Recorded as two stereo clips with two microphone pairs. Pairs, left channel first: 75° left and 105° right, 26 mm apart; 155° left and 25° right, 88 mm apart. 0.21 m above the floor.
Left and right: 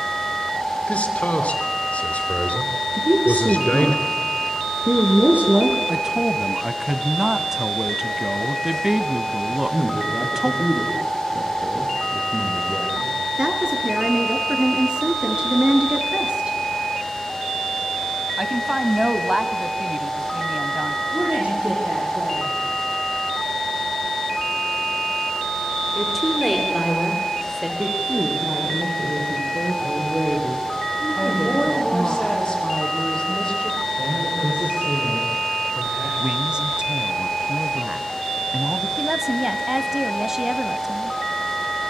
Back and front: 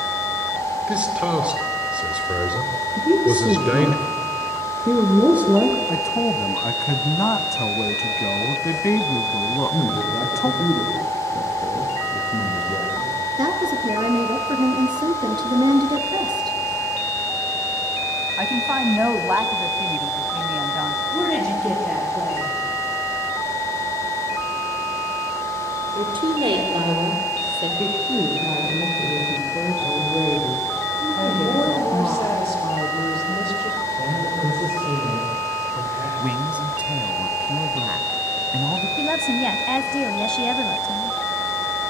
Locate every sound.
0.9 s a man speaking: 55° left, 2.5 m
3.0 s a woman speaking: 95° right, 4 m
5.9 s a man speaking: 165° right, 1.3 m
9.5 s a man speaking: straight behind, 5.5 m
13.4 s a woman speaking: 50° right, 3.5 m
18.4 s a woman speaking: 55° right, 1.3 m
21.1 s a woman speaking: 120° right, 8 m
25.9 s a woman speaking: 10° right, 5 m
27.8 s a woman speaking: 115° right, 4.5 m
31.2 s a woman speaking: 150° left, 8 m
34.0 s a man speaking: 85° right, 7 m
36.2 s a man speaking: 90° right, 1.4 m
39.0 s a woman speaking: 130° right, 1.0 m